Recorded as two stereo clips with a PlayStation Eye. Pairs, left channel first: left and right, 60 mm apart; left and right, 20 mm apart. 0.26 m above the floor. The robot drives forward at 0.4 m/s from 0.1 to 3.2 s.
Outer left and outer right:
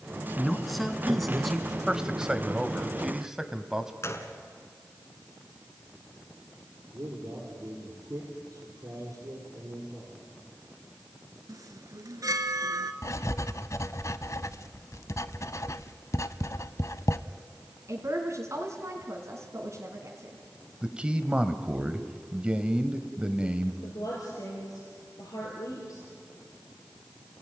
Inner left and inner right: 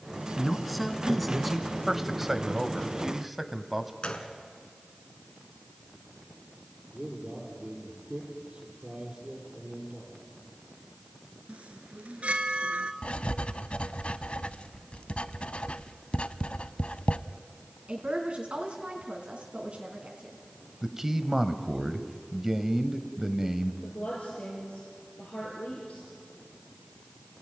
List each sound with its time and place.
0.4 s a man speaking: centre (ahead or behind), 2 m
1.9 s a man speaking: 10° right (ahead or behind), 1.1 m
4.0 s a gunshot: 55° left (ahead or behind), 1.9 m
6.9 s a man speaking: 55° right (ahead or behind), 7.5 m
11.5 s a chime: 80° right, 1.1 m
13.0 s writing: 60° left (ahead or behind), 0.7 m
17.9 s a woman speaking: 55° right (ahead or behind), 2.5 m
20.8 s a man speaking: 20° right (ahead or behind), 1.2 m
23.8 s a woman speaking: 80° left, 5.5 m